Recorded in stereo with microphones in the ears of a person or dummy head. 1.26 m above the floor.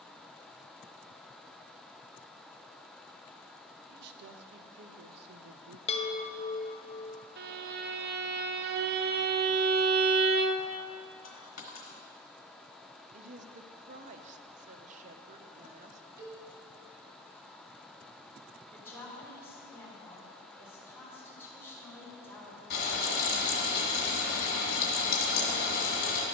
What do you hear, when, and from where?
3.9 s a woman speaking: 60° right (ahead or behind), 0.9 m
5.9 s a chime: 30° left (ahead or behind), 1.2 m
7.4 s a violin: 55° right (ahead or behind), 0.6 m
11.2 s a dropped coin: 50° left (ahead or behind), 1.1 m
13.1 s a woman speaking: 40° right (ahead or behind), 0.6 m
16.2 s a cowbell: 55° right (ahead or behind), 1.8 m
18.7 s a woman speaking: 15° left (ahead or behind), 4 m
22.7 s frying: 60° left (ahead or behind), 1.9 m